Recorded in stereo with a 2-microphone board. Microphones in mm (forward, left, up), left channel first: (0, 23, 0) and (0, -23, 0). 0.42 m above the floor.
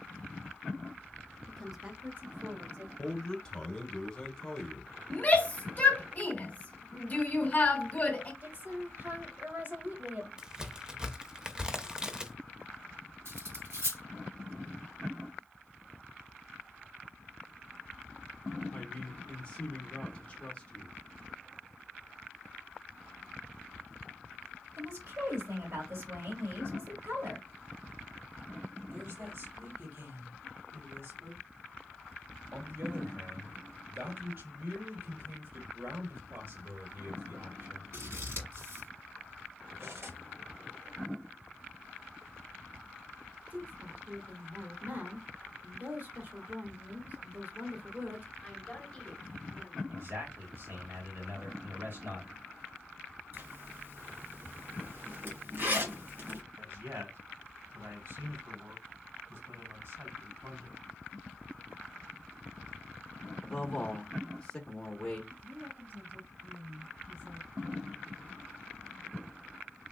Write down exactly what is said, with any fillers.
He comes backwards and forwards. Hold your tongue and do as I tell you. Mister Penis, do you have good... Dixon hung irresolutely. I mean, in seeming not to trust you. The most curious thing about this weighing Hayes was the color. There's that squeak again, he whispered. On the other hand, that which merely contains the grounded possibility of the object. Since that group in the old man, and those special drawing rooms, and those wonderful words, I'm done eating. Exactly the same, added another, and the rest not. As yet, what I have seen of the work was but an unsightly plunder. Above all, Sycamore Wade. You are contented, he said.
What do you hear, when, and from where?
1.5 s a woman speaking: 20° left (ahead or behind), 0.9 m; by 2.9 s 65° right (ahead or behind), 1.9 m
3.0 s a man speaking: 15° left (ahead or behind), 1.2 m
5.1 s a shout: 35° left (ahead or behind), 1.0 m
8.4 s a woman speaking: 40° right (ahead or behind), 1.5 m
10.4 s a crack: 15° right (ahead or behind), 0.5 m
13.2 s cutlery clinking: 70° right (ahead or behind), 2 m
18.7 s a man speaking: 25° left (ahead or behind), 0.9 m
24.8 s a woman speaking: 60° right (ahead or behind), 2.0 m
28.9 s a woman speaking: 55° right (ahead or behind), 2.5 m
32.5 s a man speaking: 55° right (ahead or behind), 2.5 m
37.9 s scissors: 70° right (ahead or behind), 2 m
39.8 s cutlery clinking: 60° right (ahead or behind), 0.9 m
43.5 s a woman speaking: 40° right (ahead or behind), 1.5 m
48.4 s a woman speaking: 20° left (ahead or behind), 1.5 m
49.9 s a man speaking: 50° right (ahead or behind), 2.5 m
53.3 s a zipper: 45° right (ahead or behind), 1.4 m
56.6 s a man speaking: 65° right (ahead or behind), 2.5 m
63.4 s a man speaking: 20° left (ahead or behind), 0.9 m
65.3 s a woman speaking: 55° right (ahead or behind), 2.0 m